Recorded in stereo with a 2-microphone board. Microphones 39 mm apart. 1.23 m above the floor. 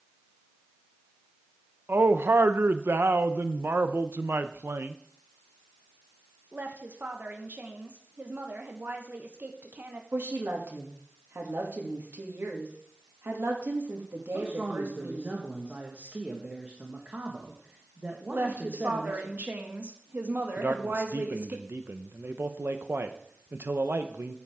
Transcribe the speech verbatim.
Oh, harder thou than marble to my plaint. Left his father in chains, his mother had wisely escaped to Canada. For she loved him, had loved him these two years, had loved him since the day of the birth of resemblance Ioskia bears from Macabo. That left his father in chains, his mother had wisely escaped. The darkness deepened and deepened, and they both lay quiet, until a light gleamed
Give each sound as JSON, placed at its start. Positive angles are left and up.
{"t": 1.9, "sound": "a man speaking", "side_deg": -80, "distance_m": 0.5}
{"t": 6.5, "sound": "a woman speaking", "side_deg": -55, "distance_m": 1.1}
{"t": 10.1, "sound": "a woman speaking", "side_deg": -75, "distance_m": 2.5}
{"t": 14.3, "sound": "a man speaking", "side_deg": -40, "distance_m": 1.5}
{"t": 18.3, "sound": "a woman speaking", "side_deg": -55, "distance_m": 1.5}
{"t": 20.6, "sound": "a man speaking", "side_deg": -80, "distance_m": 0.9}